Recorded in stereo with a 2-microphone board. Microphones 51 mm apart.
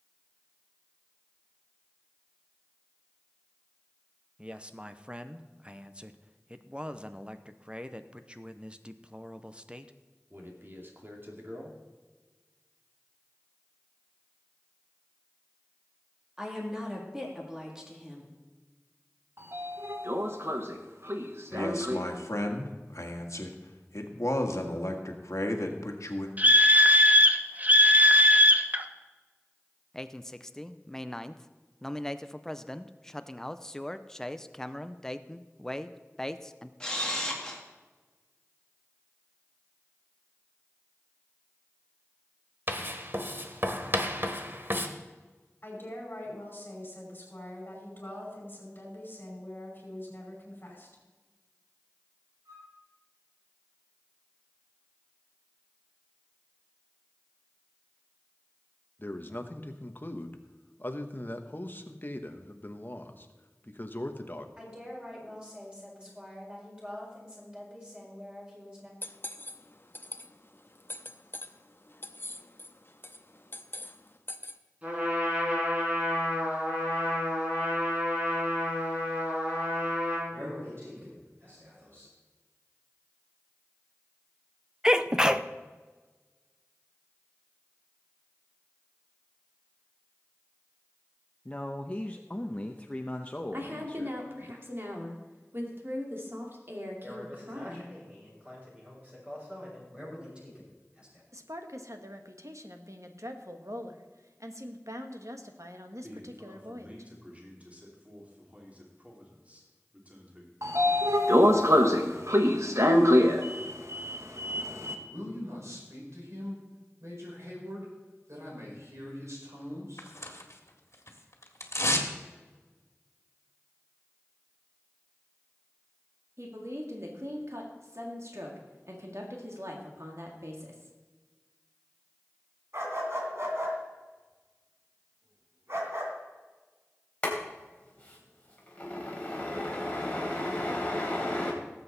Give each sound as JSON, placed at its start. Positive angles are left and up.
{"t": 4.4, "sound": "a man speaking", "side_deg": -20, "distance_m": 0.7}
{"t": 10.3, "sound": "a man speaking", "side_deg": -45, "distance_m": 2.5}
{"t": 16.4, "sound": "a woman speaking", "side_deg": -10, "distance_m": 2.5}
{"t": 19.4, "sound": "a sliding door", "side_deg": -55, "distance_m": 1.2}
{"t": 21.5, "sound": "a man speaking", "side_deg": 75, "distance_m": 1.7}
{"t": 26.4, "sound": "a scream", "side_deg": -30, "distance_m": 1.0}
{"t": 29.9, "sound": "a man speaking", "side_deg": 10, "distance_m": 0.6}
{"t": 36.8, "sound": "a camera shutter", "side_deg": 15, "distance_m": 1.9}
{"t": 42.7, "sound": "writing", "side_deg": -45, "distance_m": 1.2}
{"t": 45.6, "sound": "a woman speaking", "side_deg": 40, "distance_m": 5.5}
{"t": 52.5, "sound": "a flute", "side_deg": -70, "distance_m": 7.0}
{"t": 59.0, "sound": "a man speaking", "side_deg": 40, "distance_m": 1.1}
{"t": 64.6, "sound": "a woman speaking", "side_deg": -20, "distance_m": 5.0}
{"t": 69.0, "sound": "cutlery clinking", "side_deg": 50, "distance_m": 0.6}
{"t": 74.8, "sound": "a trumpet", "side_deg": -25, "distance_m": 4.5}
{"t": 80.3, "sound": "a man speaking", "side_deg": -55, "distance_m": 6.5}
{"t": 84.8, "sound": "a sneeze", "side_deg": -15, "distance_m": 0.5}
{"t": 91.5, "sound": "a man speaking", "side_deg": 25, "distance_m": 0.7}
{"t": 93.5, "sound": "a woman speaking", "side_deg": -50, "distance_m": 2.5}
{"t": 97.0, "sound": "a man speaking", "side_deg": -30, "distance_m": 5.0}
{"t": 99.9, "sound": "a man speaking", "side_deg": -20, "distance_m": 6.0}
{"t": 101.3, "sound": "a woman speaking", "side_deg": -85, "distance_m": 1.3}
{"t": 106.0, "sound": "a man speaking", "side_deg": -30, "distance_m": 2.5}
{"t": 110.6, "sound": "a sliding door", "side_deg": -70, "distance_m": 1.3}
{"t": 115.1, "sound": "a man speaking", "side_deg": -70, "distance_m": 5.0}
{"t": 120.0, "sound": "tearing paper", "side_deg": 65, "distance_m": 1.7}
{"t": 126.4, "sound": "a woman speaking", "side_deg": -65, "distance_m": 2.0}
{"t": 132.7, "sound": "a dog barking", "side_deg": -60, "distance_m": 2.5}
{"t": 137.2, "sound": "boiling", "side_deg": 25, "distance_m": 3.0}